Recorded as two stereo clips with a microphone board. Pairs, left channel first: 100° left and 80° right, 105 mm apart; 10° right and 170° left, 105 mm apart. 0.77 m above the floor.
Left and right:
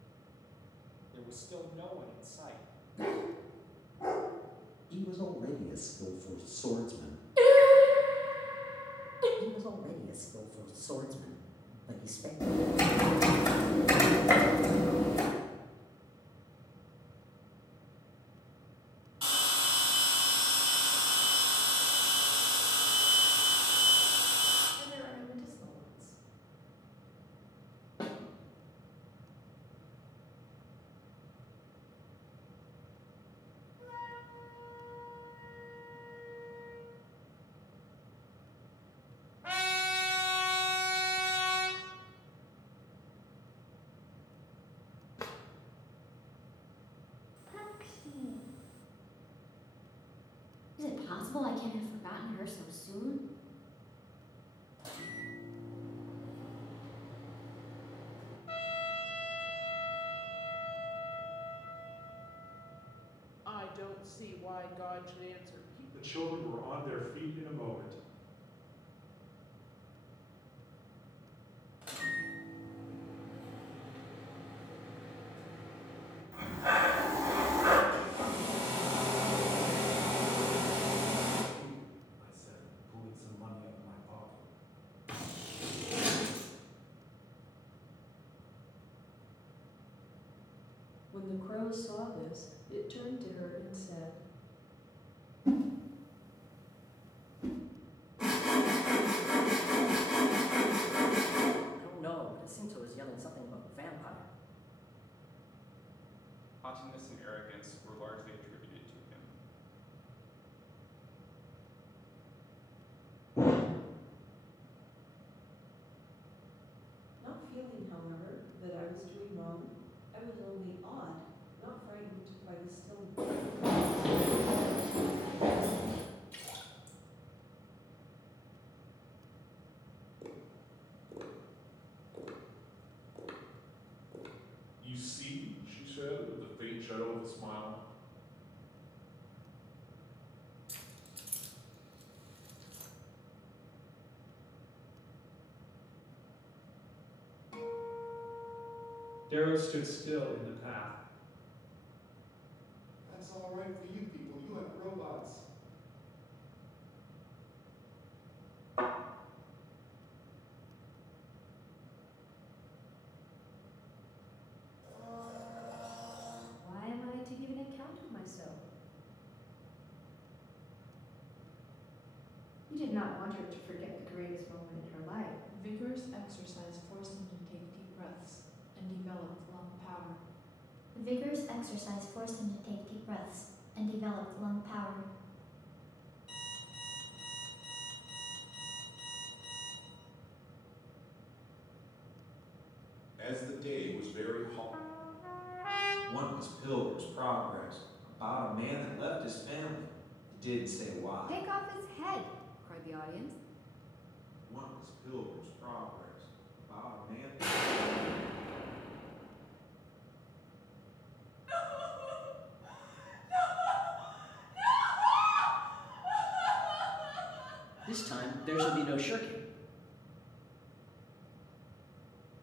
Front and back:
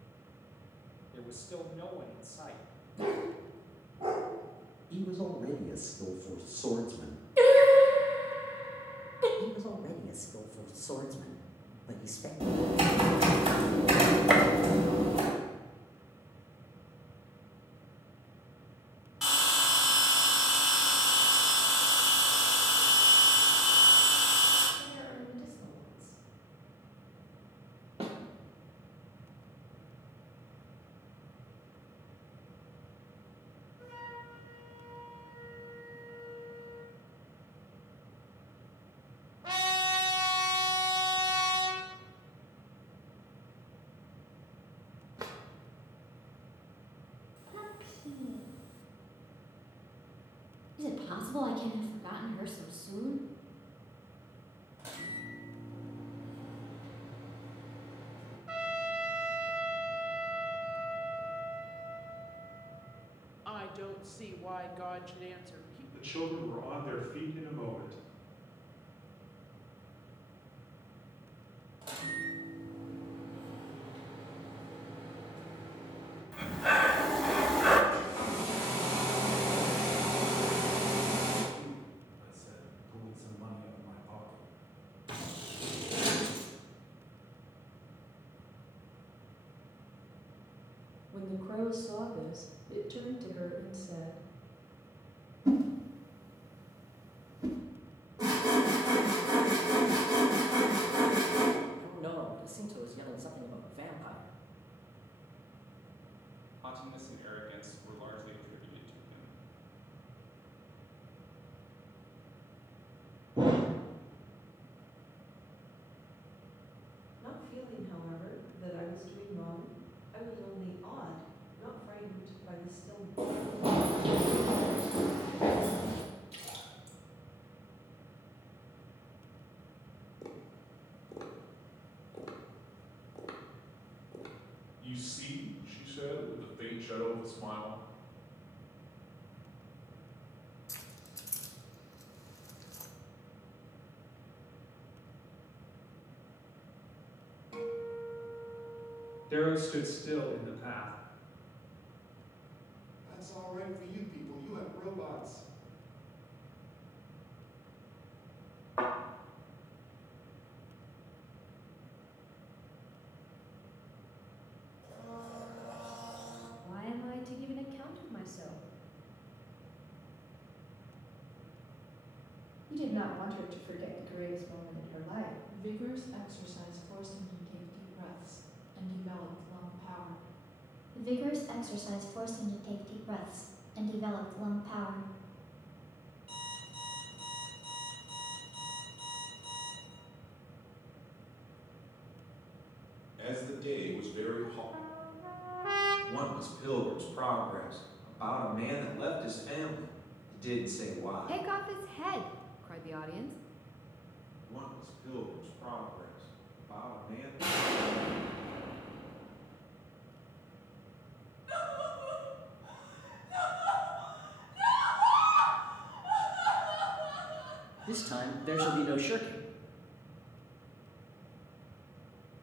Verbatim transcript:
There was still no one in sight. He was already a skillful swordsman. He was already a skillful swordsman, but he speculated. Is it possible I can't have forgotten her so soon? I don't see why God should answer people. The children were on their feet in a moment. When the crow saw this, it turned to her and said, "Oh no, it seems it was yelling something about a vampire." Haughtiness and arrogance were largely attributed to him. Not feeling, however, that I was doing wrong, I was only awed, not frightened by the stillness. "You see," she said, with a faint shadow of a smile. Darrow stood still in the path. "That's all right for you people. You have robots." Why am I to give an account of myself? You did not want her to forget the greatest moment in her life. Vigorous exercise forced him to take deep breaths and developed lung power. The vigorous exercise forced him to take deep breaths and developed lung power. As the day was very hot, one was Pilgrim's Progress, about a man that left his family. It didn't say why. "Take off his head," cried the audience. One was Pilgrim's Progress, about a man that... This time, there shall be no shirking.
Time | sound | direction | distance
1.1 | a man speaking | 80° right | 1.3 m
3.0 | a dog barking | 155° left | 1.9 m
4.9 | a man speaking | 100° left | 1.5 m
7.4 | singing | 125° right | 1.0 m
9.4 | a man speaking | 65° right | 1.1 m
12.4 | typing on a keyboard | 155° left | 2.5 m
14.3 | a gunshot | 110° right | 1.0 m
19.2 | a bell | 105° right | 2 m
24.8 | a woman speaking | 165° right | 2.5 m
28.0 | a snare drum | 150° left | 1.0 m
33.8 | a flute | 100° right | 2.5 m
39.4 | a trumpet | 150° right | 1.0 m
45.2 | a drawer | 140° left | 0.5 m
47.4 | a child speaking | 160° right | 1.2 m
50.8 | a woman speaking | 145° left | 1.3 m
54.8 | a microwave | 125° right | 2.5 m
58.5 | a trumpet | 85° left | 0.6 m
63.5 | a woman speaking | 75° left | 0.7 m
65.9 | a man speaking | 115° right | 2 m
71.8 | a microwave | 150° right | 1.8 m
76.3 | breathing | 100° right | 0.7 m
77.9 | a hair dryer | 75° right | 3 m
81.5 | a man speaking | 130° right | 3 m
85.1 | scissors | 150° right | 2 m
91.1 | a woman speaking | 125° left | 1.2 m
95.5 | a whoosh | 135° right | 0.9 m
98.2 | sawing | 160° right | 1.4 m
101.8 | a man speaking | 165° left | 1.1 m
106.6 | a man speaking | straight behind | 1.4 m
113.4 | a thud | 155° left | 1.0 m
117.2 | a woman speaking | 85° right | 3 m
123.2 | running footsteps | 170° left | 2.5 m
126.3 | a splash | 170° left | 1.3 m
130.2 | tapping | 65° right | 0.9 m
134.8 | a man speaking | 110° right | 2.5 m
140.7 | keys jangling | 75° right | 0.5 m
147.5 | a guitar | 145° left | 1.4 m
149.3 | a man speaking | 80° right | 1.7 m
153.0 | a man speaking | 100° right | 2.5 m
158.8 | a thud | 85° right | 2.5 m
164.8 | a blender | 115° right | 1.8 m
166.6 | a woman speaking | 65° left | 1.2 m
172.7 | a woman speaking | 160° left | 2 m
175.5 | a woman speaking | 175° right | 1.3 m
180.9 | a woman speaking | 145° right | 2 m
186.3 | an alarm clock | 160° right | 2 m
193.2 | a man speaking | 145° left | 1.9 m
194.7 | a trumpet | 170° left | 0.5 m
196.1 | a man speaking | 85° right | 2.5 m
201.3 | a woman speaking | 120° right | 0.5 m
204.5 | a man speaking | 115° right | 3 m
207.4 | an explosion | 145° left | 1.7 m
211.5 | a scream | 155° right | 1.5 m
217.9 | a man speaking | 165° left | 0.9 m